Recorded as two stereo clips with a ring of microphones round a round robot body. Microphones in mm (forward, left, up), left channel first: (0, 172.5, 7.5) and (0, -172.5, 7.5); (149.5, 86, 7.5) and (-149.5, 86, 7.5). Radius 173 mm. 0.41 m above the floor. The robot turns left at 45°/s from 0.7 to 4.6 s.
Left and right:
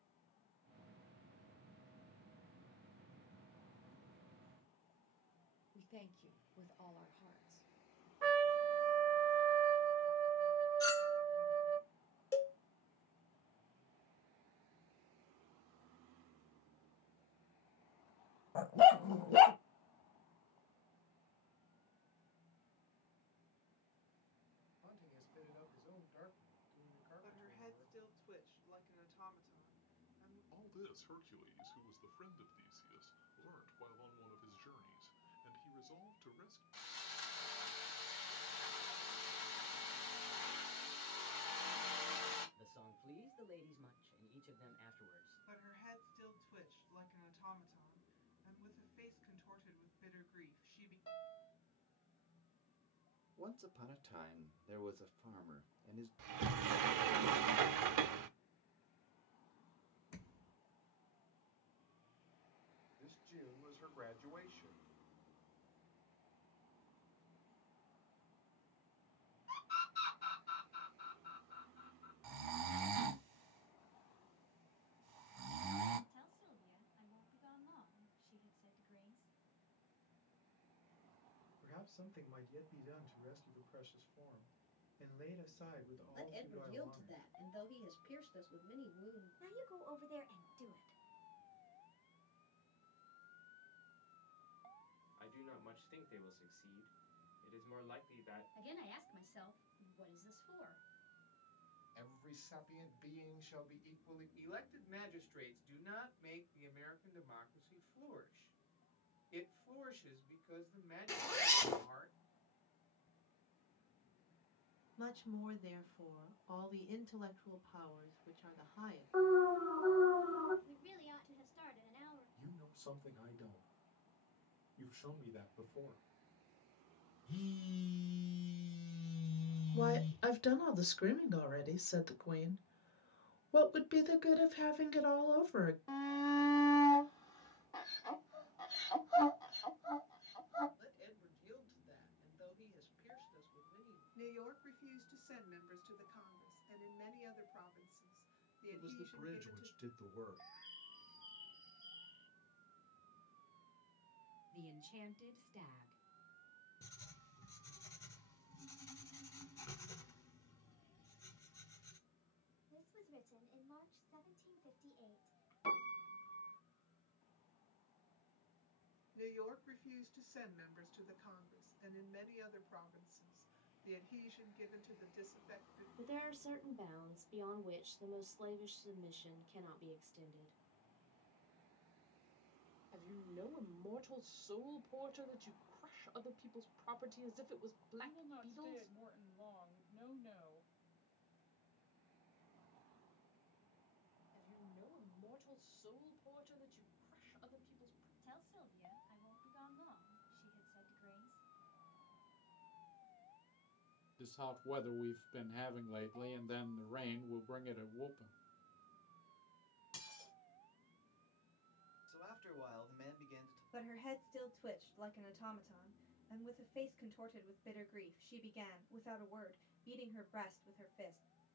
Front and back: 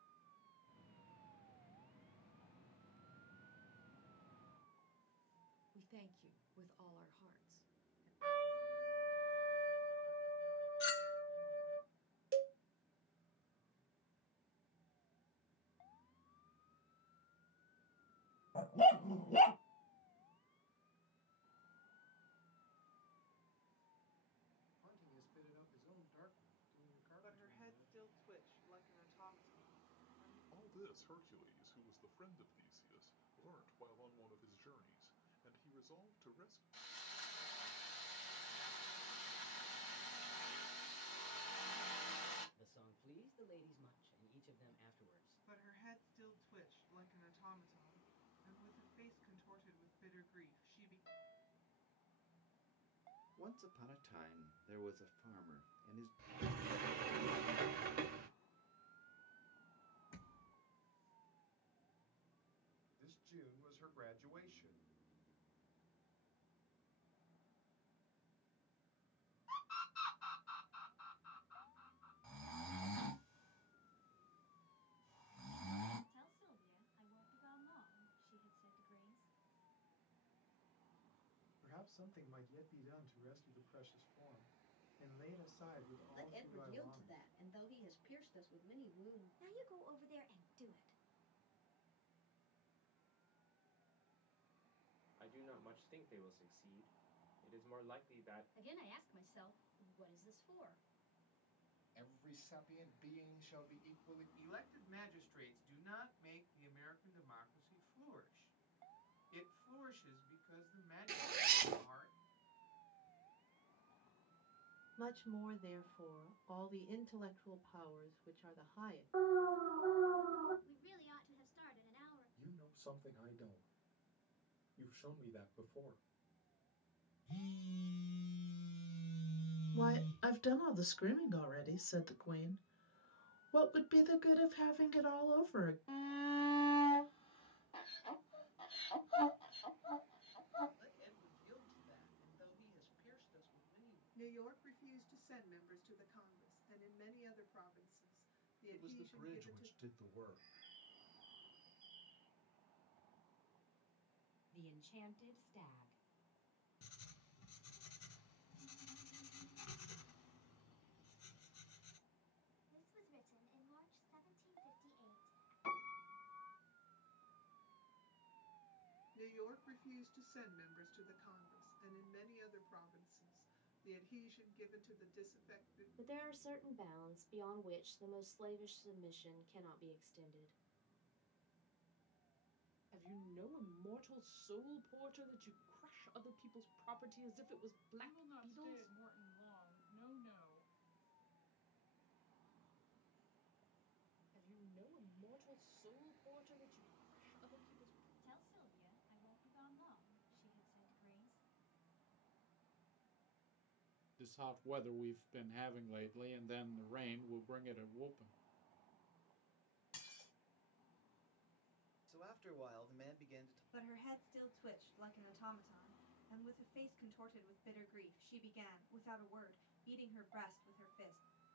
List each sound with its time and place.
5.7 s a woman speaking: 155° left, 1.5 m
8.2 s a trumpet: 120° right, 0.7 m
10.8 s a clink: 15° left, 0.5 m
12.3 s a cowbell: 165° left, 0.5 m
18.6 s a dog barking: 70° left, 0.6 m
24.8 s a man speaking: 40° left, 2.5 m
27.2 s a woman speaking: 75° left, 1.3 m
30.5 s a man speaking: 75° left, 1.1 m
36.7 s sawing: 65° left, 2.5 m
42.6 s a man speaking: 10° right, 1.2 m
45.5 s a woman speaking: 50° left, 3.5 m
51.1 s a piano: 25° left, 1.3 m
53.4 s a man speaking: 145° right, 0.8 m
56.2 s a sliding door: 120° right, 0.5 m
60.1 s a thud: 50° left, 2.5 m
63.0 s a man speaking: 175° left, 1.7 m
69.5 s a scream: 30° left, 2.5 m
72.2 s snoring: 85° right, 0.7 m
76.1 s a woman speaking: 45° left, 3.5 m
81.6 s a man speaking: 35° left, 2.5 m
86.1 s a woman speaking: 30° left, 2 m
89.4 s a woman speaking: 165° right, 1.5 m
95.2 s a man speaking: 100° left, 1.3 m
98.5 s a woman speaking: 30° left, 2.5 m
102.0 s a man speaking: 60° left, 3 m
104.3 s a man speaking: 30° left, 3 m
111.1 s a zipper: 165° left, 0.9 m
115.0 s a woman speaking: 85° left, 1.5 m
119.1 s an alarm: 170° right, 1.9 m
120.7 s a woman speaking: 25° left, 1.1 m
122.4 s a man speaking: 80° left, 1.8 m
127.3 s a phone buzzing: 10° left, 3 m
129.7 s a woman speaking: 35° left, 1.2 m
135.9 s a shout: 30° left, 0.7 m
140.8 s a woman speaking: 35° left, 3 m
144.2 s a woman speaking: 50° left, 2.5 m
148.7 s a man speaking: 140° right, 1.5 m
150.4 s a bird: 170° left, 2.0 m
154.5 s a woman speaking: 45° right, 1.0 m
156.8 s writing: 10° left, 0.5 m
162.7 s a woman speaking: 10° left, 2.5 m
165.6 s a piano: 15° left, 2 m
169.2 s a woman speaking: 40° left, 2.5 m
176.0 s a woman speaking: 140° right, 1.1 m
182.9 s a woman speaking: 155° right, 0.8 m
188.0 s a woman speaking: 20° left, 2 m
194.3 s a woman speaking: 130° left, 1.7 m
198.2 s a woman speaking: 25° left, 3 m
204.2 s a man speaking: 150° left, 0.9 m
209.9 s dishes clattering: 15° left, 2 m
212.1 s a man speaking: 90° left, 1.8 m
213.7 s a woman speaking: 10° left, 3 m